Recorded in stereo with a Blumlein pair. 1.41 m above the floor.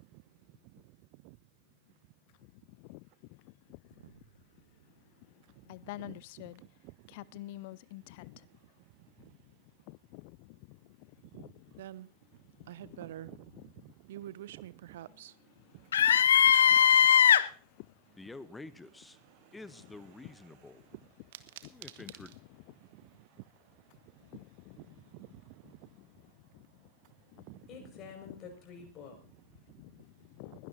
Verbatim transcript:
I then understood Captain Nemo's intent. Then, I had better. You would wish me, perhaps. The outrageous is the reasonable. If intro... Examine the three books.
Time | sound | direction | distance
3.8 | an explosion | 55° right | 1.4 m
5.7 | a woman speaking | 50° left | 0.6 m
11.8 | a woman speaking | 60° right | 0.8 m
15.9 | a scream | 65° left | 0.9 m
18.2 | a man speaking | 10° left | 1.0 m
21.3 | a pop | 50° right | 1.1 m
27.7 | a woman speaking | 35° left | 6 m